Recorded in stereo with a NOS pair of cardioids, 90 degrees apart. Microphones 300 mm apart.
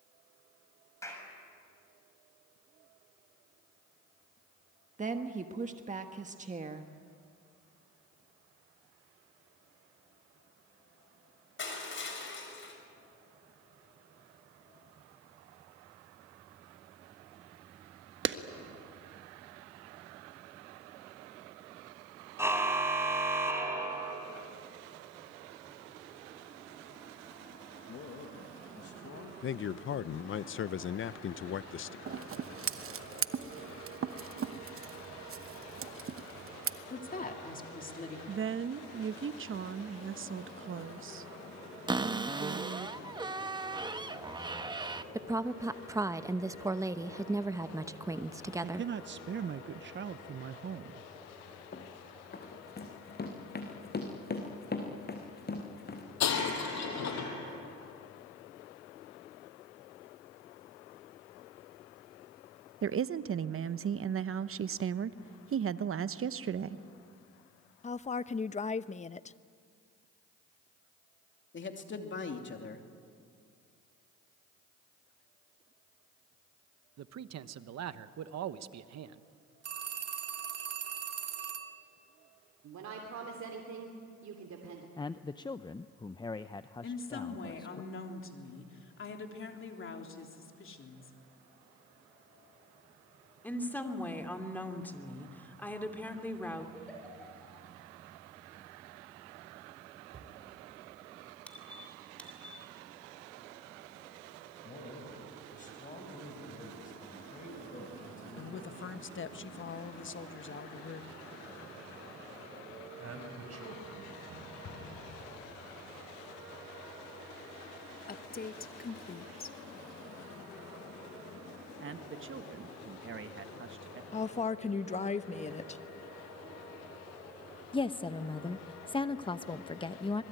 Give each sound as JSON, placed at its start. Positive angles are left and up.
{"t": 1.0, "sound": "a clap", "azimuth_deg": 10, "distance_m": 6.5}
{"t": 5.0, "sound": "a woman speaking", "azimuth_deg": -25, "distance_m": 1.4}
{"t": 11.6, "sound": "crushing", "azimuth_deg": 40, "distance_m": 6.5}
{"t": 18.2, "sound": "a clap", "azimuth_deg": -40, "distance_m": 1.5}
{"t": 22.4, "sound": "a car horn", "azimuth_deg": -10, "distance_m": 3.5}
{"t": 27.9, "sound": "a man speaking", "azimuth_deg": 55, "distance_m": 1.8}
{"t": 29.4, "sound": "a man speaking", "azimuth_deg": 40, "distance_m": 0.6}
{"t": 32.1, "sound": "scissors", "azimuth_deg": -45, "distance_m": 1.0}
{"t": 36.9, "sound": "a woman speaking", "azimuth_deg": 30, "distance_m": 2.5}
{"t": 38.3, "sound": "a woman speaking", "azimuth_deg": -45, "distance_m": 1.0}
{"t": 41.9, "sound": "a cupboard door", "azimuth_deg": -15, "distance_m": 0.9}
{"t": 45.1, "sound": "a woman speaking", "azimuth_deg": -10, "distance_m": 0.9}
{"t": 48.6, "sound": "a man speaking", "azimuth_deg": -40, "distance_m": 0.6}
{"t": 51.7, "sound": "running footsteps", "azimuth_deg": 35, "distance_m": 4.5}
{"t": 56.2, "sound": "breaking glass", "azimuth_deg": 65, "distance_m": 4.5}
{"t": 62.8, "sound": "a woman speaking", "azimuth_deg": -45, "distance_m": 1.0}
{"t": 67.8, "sound": "a woman speaking", "azimuth_deg": 25, "distance_m": 0.8}
{"t": 71.5, "sound": "a man speaking", "azimuth_deg": 40, "distance_m": 3.0}
{"t": 77.0, "sound": "a man speaking", "azimuth_deg": -65, "distance_m": 1.1}
{"t": 79.6, "sound": "a phone ringing", "azimuth_deg": -55, "distance_m": 1.9}
{"t": 82.6, "sound": "a woman speaking", "azimuth_deg": -65, "distance_m": 3.0}
{"t": 85.0, "sound": "a man speaking", "azimuth_deg": 15, "distance_m": 0.6}
{"t": 86.8, "sound": "a woman speaking", "azimuth_deg": 45, "distance_m": 3.5}
{"t": 93.4, "sound": "a woman speaking", "azimuth_deg": 5, "distance_m": 2.5}
{"t": 96.7, "sound": "a giggle", "azimuth_deg": 5, "distance_m": 8.5}
{"t": 100.1, "sound": "a cupboard door", "azimuth_deg": -45, "distance_m": 4.0}
{"t": 101.5, "sound": "a squeak", "azimuth_deg": 5, "distance_m": 3.0}
{"t": 104.6, "sound": "a man speaking", "azimuth_deg": 25, "distance_m": 7.0}
{"t": 108.4, "sound": "a woman speaking", "azimuth_deg": 40, "distance_m": 1.4}
{"t": 113.0, "sound": "a man speaking", "azimuth_deg": -55, "distance_m": 5.5}
{"t": 114.6, "sound": "an explosion", "azimuth_deg": 70, "distance_m": 5.0}
{"t": 118.1, "sound": "a woman speaking", "azimuth_deg": 30, "distance_m": 1.1}
{"t": 121.8, "sound": "a man speaking", "azimuth_deg": -45, "distance_m": 1.8}
{"t": 124.1, "sound": "a woman speaking", "azimuth_deg": 25, "distance_m": 1.1}
{"t": 127.7, "sound": "a woman speaking", "azimuth_deg": 15, "distance_m": 0.9}